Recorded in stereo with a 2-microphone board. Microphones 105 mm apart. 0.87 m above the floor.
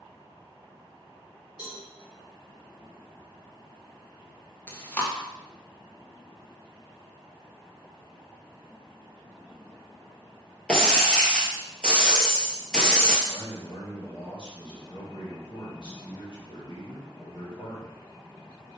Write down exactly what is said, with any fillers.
Learning the loss was of no great importance either to their leader or their party.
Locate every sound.
1.6 s a cowbell: 45° left (ahead or behind), 2 m
4.7 s chewing: 20° left (ahead or behind), 0.8 m
10.7 s breaking glass: 10° left (ahead or behind), 1.0 m
13.3 s a man speaking: 55° left (ahead or behind), 1.2 m